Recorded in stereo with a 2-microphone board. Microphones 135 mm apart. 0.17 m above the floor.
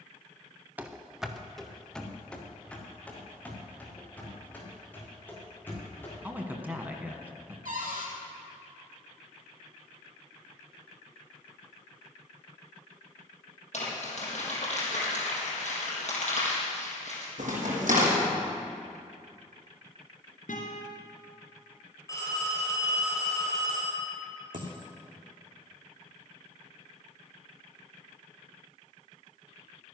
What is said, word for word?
I'll wake up Dad, I guess.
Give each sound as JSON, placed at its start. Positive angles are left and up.
{"t": 0.8, "sound": "running footsteps", "side_deg": -10, "distance_m": 1.0}
{"t": 6.2, "sound": "a man speaking", "side_deg": -15, "distance_m": 1.4}
{"t": 7.7, "sound": "a cupboard door", "side_deg": -80, "distance_m": 3.0}
{"t": 13.7, "sound": "crumpling", "side_deg": 60, "distance_m": 4.5}
{"t": 17.4, "sound": "a crack", "side_deg": -65, "distance_m": 4.5}
{"t": 20.5, "sound": "a guitar", "side_deg": 75, "distance_m": 3.0}
{"t": 22.1, "sound": "a phone ringing", "side_deg": 25, "distance_m": 4.0}
{"t": 24.5, "sound": "a dropped coin", "side_deg": -80, "distance_m": 2.5}